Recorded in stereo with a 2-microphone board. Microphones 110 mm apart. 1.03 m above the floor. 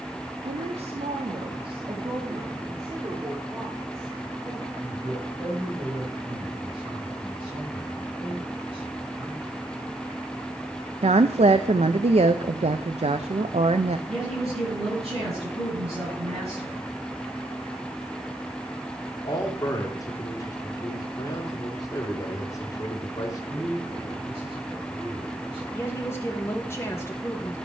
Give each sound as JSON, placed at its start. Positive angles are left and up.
{"t": 0.4, "sound": "a woman speaking", "side_deg": -75, "distance_m": 0.8}
{"t": 4.8, "sound": "a man speaking", "side_deg": -50, "distance_m": 7.5}
{"t": 11.0, "sound": "a woman speaking", "side_deg": -70, "distance_m": 0.5}
{"t": 14.1, "sound": "a woman speaking", "side_deg": -60, "distance_m": 6.5}
{"t": 19.2, "sound": "a man speaking", "side_deg": 35, "distance_m": 2.5}
{"t": 23.5, "sound": "a man speaking", "side_deg": -55, "distance_m": 7.0}
{"t": 25.7, "sound": "a woman speaking", "side_deg": 25, "distance_m": 1.3}